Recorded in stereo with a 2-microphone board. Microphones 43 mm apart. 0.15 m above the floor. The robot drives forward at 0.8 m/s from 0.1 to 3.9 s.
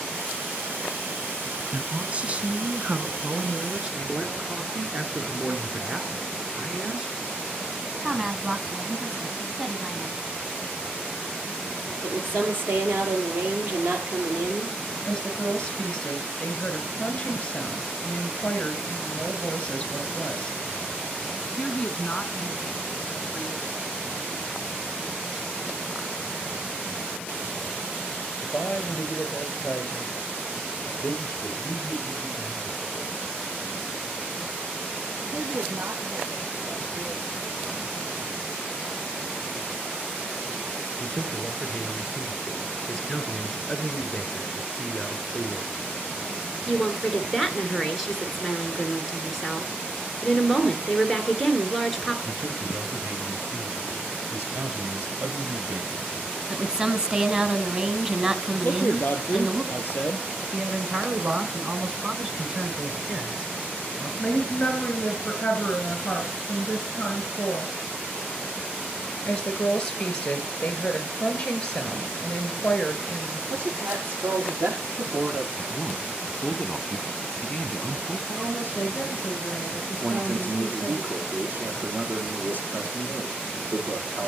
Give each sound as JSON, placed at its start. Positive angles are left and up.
{"t": 1.7, "sound": "a man speaking", "side_deg": -30, "distance_m": 1.3}
{"t": 8.0, "sound": "a woman speaking", "side_deg": -15, "distance_m": 1.1}
{"t": 12.0, "sound": "a woman speaking", "side_deg": -60, "distance_m": 3.5}
{"t": 15.0, "sound": "a woman speaking", "side_deg": 25, "distance_m": 2.5}
{"t": 21.6, "sound": "a woman speaking", "side_deg": 25, "distance_m": 1.4}
{"t": 28.4, "sound": "a man speaking", "side_deg": 20, "distance_m": 2.5}
{"t": 35.3, "sound": "a woman speaking", "side_deg": -40, "distance_m": 3.5}
{"t": 41.0, "sound": "a man speaking", "side_deg": 10, "distance_m": 1.9}
{"t": 46.7, "sound": "a woman speaking", "side_deg": 0, "distance_m": 2.0}
{"t": 52.2, "sound": "a man speaking", "side_deg": -60, "distance_m": 2.5}
{"t": 56.5, "sound": "a woman speaking", "side_deg": -25, "distance_m": 1.3}
{"t": 58.6, "sound": "a man speaking", "side_deg": 50, "distance_m": 3.0}
{"t": 60.5, "sound": "a man speaking", "side_deg": -30, "distance_m": 1.7}
{"t": 64.2, "sound": "a woman speaking", "side_deg": 25, "distance_m": 2.0}
{"t": 69.2, "sound": "a woman speaking", "side_deg": 20, "distance_m": 2.5}
{"t": 73.5, "sound": "a woman speaking", "side_deg": -60, "distance_m": 6.0}
{"t": 75.6, "sound": "a man speaking", "side_deg": 20, "distance_m": 1.7}
{"t": 78.3, "sound": "a woman speaking", "side_deg": 45, "distance_m": 8.5}
{"t": 80.0, "sound": "a man speaking", "side_deg": -45, "distance_m": 6.0}